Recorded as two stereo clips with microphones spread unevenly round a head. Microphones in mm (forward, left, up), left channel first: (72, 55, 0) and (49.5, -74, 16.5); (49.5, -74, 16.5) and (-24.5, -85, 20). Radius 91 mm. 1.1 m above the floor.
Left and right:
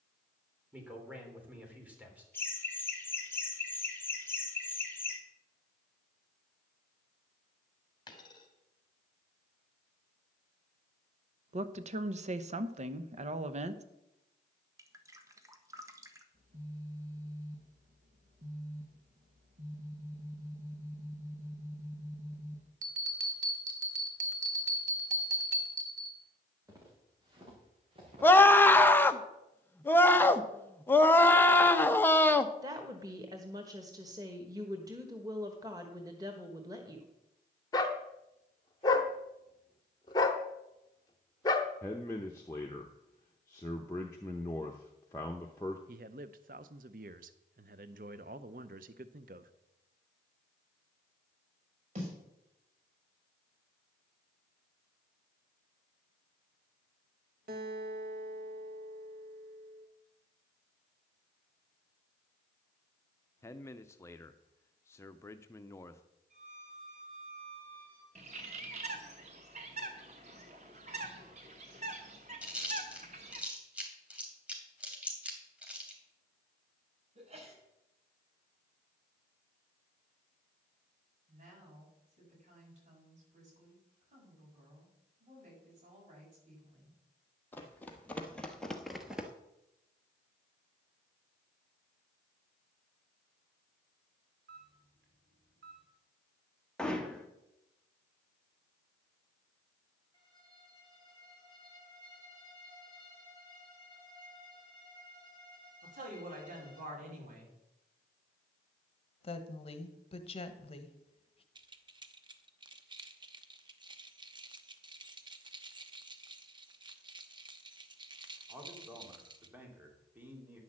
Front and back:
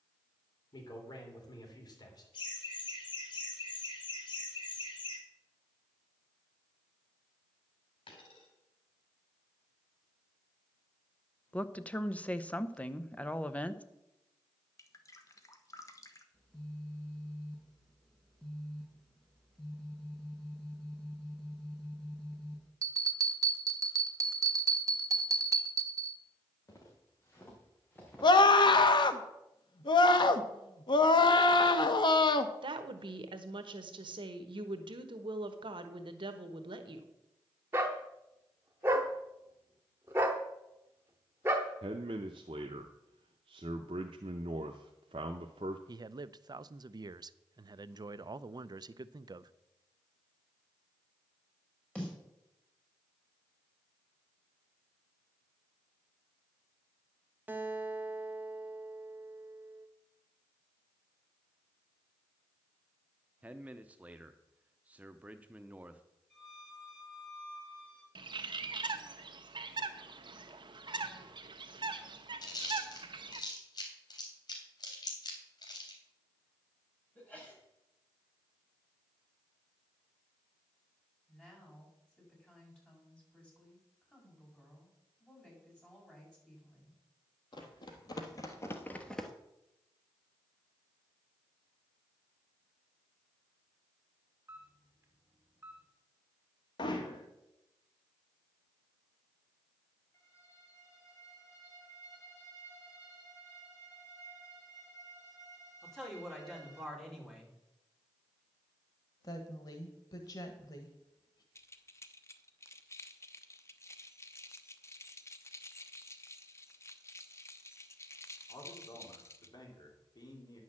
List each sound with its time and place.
0.7 s a man speaking: 20° right, 3.5 m
2.3 s laughter: 5° left, 4 m
8.1 s a dropped coin: 25° left, 2.5 m
11.5 s a woman speaking: 65° right, 0.9 m
14.8 s dripping: 30° right, 1.4 m
16.3 s a phone buzzing: 75° right, 4 m
22.8 s a bell: 135° right, 1.3 m
26.7 s footsteps: 35° right, 4 m; by 28.9 s 70° right, 5 m
28.2 s a scream: 10° left, 1.1 m
32.6 s a woman speaking: 170° right, 1.2 m
37.7 s a dog barking: 140° left, 0.7 m
41.8 s a man speaking: 155° left, 0.5 m
45.9 s a man speaking: 140° right, 0.5 m
52.0 s a snare drum: 70° right, 5 m
57.5 s a guitar: 105° right, 1.5 m
63.4 s a man speaking: 120° left, 0.5 m
66.3 s a violin: 80° right, 3.5 m
68.2 s a bird: 155° right, 1.0 m
72.4 s chewing: 20° right, 3.5 m
77.2 s a sneeze: 60° right, 5.5 m
81.3 s a woman speaking: 70° right, 7.5 m
87.5 s running footsteps: 5° left, 2 m; by 89.3 s 105° right, 1.1 m
94.5 s a camera shutter: 110° right, 2.5 m
96.8 s hammering: 5° right, 1.7 m
100.1 s a violin: 40° right, 4 m
105.8 s a man speaking: 75° right, 4 m
109.2 s a woman speaking: 50° left, 1.4 m
111.5 s keys jangling: 45° right, 1.0 m
118.5 s a man speaking: 25° right, 3 m